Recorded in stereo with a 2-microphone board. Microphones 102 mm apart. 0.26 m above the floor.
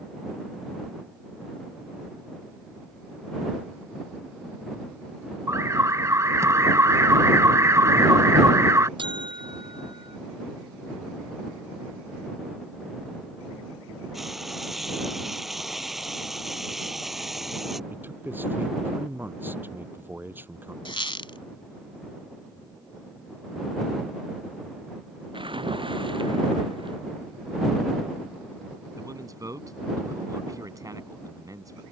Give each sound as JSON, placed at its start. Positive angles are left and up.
{"t": 5.5, "sound": "an alarm", "side_deg": -30}
{"t": 9.0, "sound": "a buzzer", "side_deg": -55}
{"t": 14.1, "sound": "frying", "side_deg": 0}
{"t": 17.9, "sound": "a man speaking", "side_deg": -20}
{"t": 20.9, "sound": "a squeak", "side_deg": 60}
{"t": 25.3, "sound": "a splash", "side_deg": -55}
{"t": 29.0, "sound": "a man speaking", "side_deg": -35}